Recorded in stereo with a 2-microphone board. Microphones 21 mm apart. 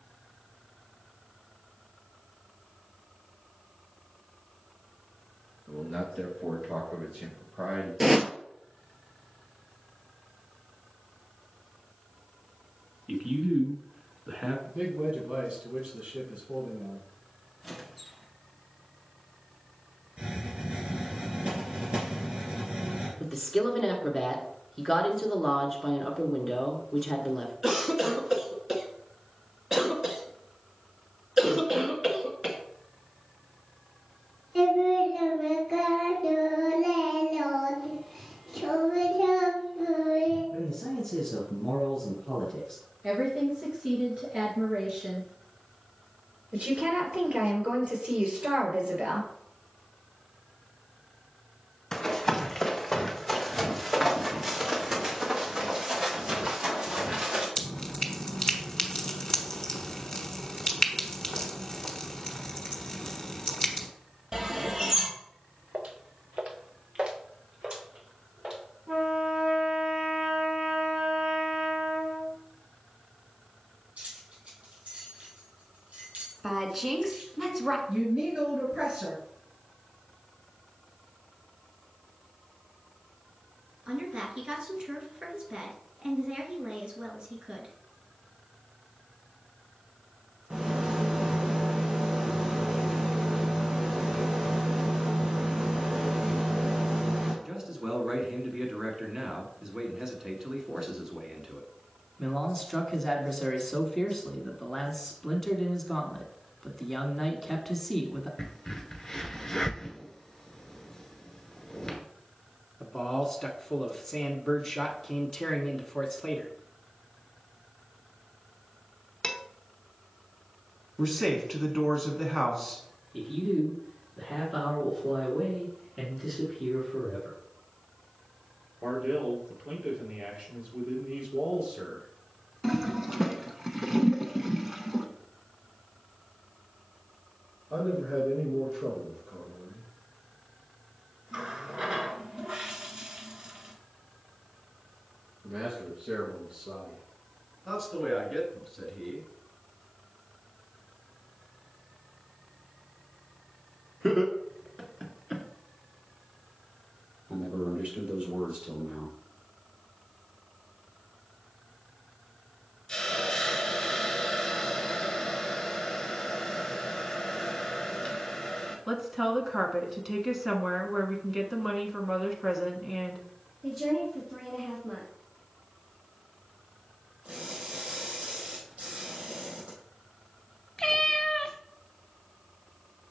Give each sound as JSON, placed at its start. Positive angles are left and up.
{"t": 5.7, "sound": "a man speaking", "side_deg": -25, "distance_m": 1.9}
{"t": 8.0, "sound": "a whoosh", "side_deg": -15, "distance_m": 0.5}
{"t": 13.1, "sound": "a man speaking", "side_deg": -35, "distance_m": 1.2}
{"t": 14.7, "sound": "a man speaking", "side_deg": -70, "distance_m": 3.0}
{"t": 17.6, "sound": "a squeak", "side_deg": 0, "distance_m": 1.4}
{"t": 20.2, "sound": "a hiss", "side_deg": -65, "distance_m": 3.0}
{"t": 23.2, "sound": "a woman speaking", "side_deg": 5, "distance_m": 1.7}
{"t": 27.6, "sound": "a cough", "side_deg": -20, "distance_m": 1.8}
{"t": 34.5, "sound": "singing", "side_deg": -10, "distance_m": 3.0}
{"t": 40.5, "sound": "a man speaking", "side_deg": 20, "distance_m": 1.9}
{"t": 43.0, "sound": "a woman speaking", "side_deg": -40, "distance_m": 2.0}
{"t": 46.5, "sound": "a woman speaking", "side_deg": -65, "distance_m": 2.0}
{"t": 51.9, "sound": "running footsteps", "side_deg": 25, "distance_m": 2.5}
{"t": 57.6, "sound": "dripping", "side_deg": 25, "distance_m": 1.1}
{"t": 64.3, "sound": "a bird", "side_deg": -20, "distance_m": 1.3}
{"t": 65.7, "sound": "footsteps", "side_deg": -80, "distance_m": 1.1}
{"t": 68.9, "sound": "a trumpet", "side_deg": -65, "distance_m": 3.0}
{"t": 74.0, "sound": "keys jangling", "side_deg": -75, "distance_m": 3.5}
{"t": 76.4, "sound": "a woman speaking", "side_deg": -15, "distance_m": 1.4}
{"t": 77.9, "sound": "a woman speaking", "side_deg": -45, "distance_m": 2.0}
{"t": 83.9, "sound": "a woman speaking", "side_deg": -50, "distance_m": 1.9}
{"t": 90.5, "sound": "a rattle", "side_deg": -50, "distance_m": 1.4}
{"t": 97.5, "sound": "a man speaking", "side_deg": -25, "distance_m": 1.2}
{"t": 102.2, "sound": "a man speaking", "side_deg": 10, "distance_m": 1.0}
{"t": 108.4, "sound": "a crack", "side_deg": 20, "distance_m": 1.4}
{"t": 112.8, "sound": "a man speaking", "side_deg": 10, "distance_m": 1.0}
{"t": 119.2, "sound": "dishes clattering", "side_deg": 25, "distance_m": 0.8}
{"t": 121.0, "sound": "a man speaking", "side_deg": -5, "distance_m": 1.4}
{"t": 123.1, "sound": "a man speaking", "side_deg": -10, "distance_m": 2.0}
{"t": 128.8, "sound": "a man speaking", "side_deg": -60, "distance_m": 2.5}
{"t": 132.6, "sound": "a toilet flushing", "side_deg": -15, "distance_m": 0.7}
{"t": 137.7, "sound": "a man speaking", "side_deg": -45, "distance_m": 3.5}
{"t": 141.3, "sound": "a running tap", "side_deg": -45, "distance_m": 1.1}
{"t": 145.4, "sound": "a man speaking", "side_deg": -40, "distance_m": 3.0}
{"t": 147.7, "sound": "a man speaking", "side_deg": -10, "distance_m": 1.7}
{"t": 154.0, "sound": "laughter", "side_deg": -5, "distance_m": 1.8}
{"t": 157.3, "sound": "a man speaking", "side_deg": -65, "distance_m": 2.5}
{"t": 162.9, "sound": "a hiss", "side_deg": 35, "distance_m": 1.2}
{"t": 168.9, "sound": "a woman speaking", "side_deg": -10, "distance_m": 1.2}
{"t": 173.6, "sound": "a woman speaking", "side_deg": -10, "distance_m": 1.7}
{"t": 177.2, "sound": "crushing", "side_deg": -75, "distance_m": 3.5}
{"t": 180.8, "sound": "a cat meowing", "side_deg": 20, "distance_m": 1.1}